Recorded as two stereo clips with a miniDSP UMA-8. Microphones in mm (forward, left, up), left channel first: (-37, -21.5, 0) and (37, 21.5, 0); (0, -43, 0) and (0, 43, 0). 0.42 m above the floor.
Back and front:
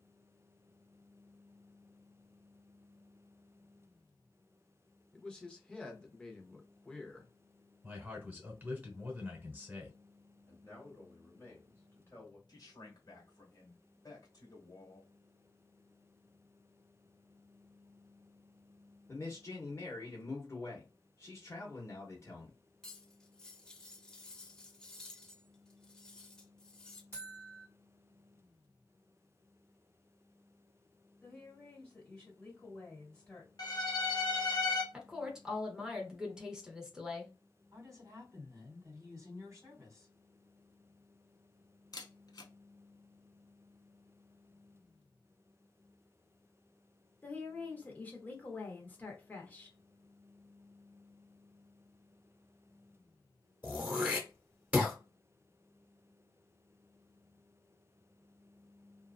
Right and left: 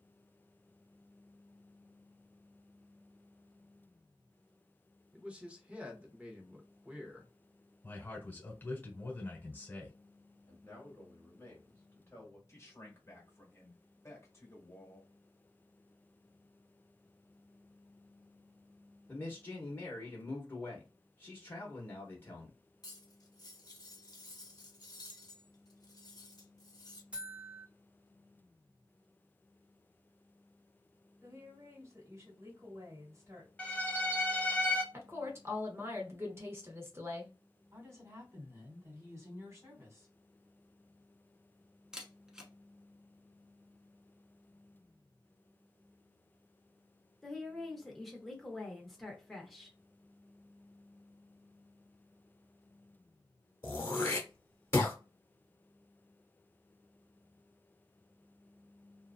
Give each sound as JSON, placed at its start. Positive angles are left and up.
{"t": 5.1, "sound": "a man speaking", "azimuth_deg": 145, "distance_m": 0.8}
{"t": 7.8, "sound": "a man speaking", "azimuth_deg": -30, "distance_m": 1.2}
{"t": 10.5, "sound": "a man speaking", "azimuth_deg": -125, "distance_m": 1.5}
{"t": 12.5, "sound": "a man speaking", "azimuth_deg": -135, "distance_m": 1.2}
{"t": 19.1, "sound": "a man speaking", "azimuth_deg": -135, "distance_m": 0.9}
{"t": 22.8, "sound": "cutlery clinking", "azimuth_deg": -70, "distance_m": 0.6}
{"t": 27.1, "sound": "a buzzer", "azimuth_deg": 160, "distance_m": 1.7}
{"t": 31.2, "sound": "a woman speaking", "azimuth_deg": 140, "distance_m": 1.8}
{"t": 33.6, "sound": "a violin", "azimuth_deg": -160, "distance_m": 0.7}
{"t": 34.9, "sound": "a woman speaking", "azimuth_deg": 105, "distance_m": 0.9}
{"t": 37.7, "sound": "a woman speaking", "azimuth_deg": 55, "distance_m": 1.6}
{"t": 41.9, "sound": "a camera shutter", "azimuth_deg": 170, "distance_m": 0.8}
{"t": 47.2, "sound": "a woman speaking", "azimuth_deg": -170, "distance_m": 0.9}
{"t": 53.6, "sound": "throat clearing", "azimuth_deg": -40, "distance_m": 0.9}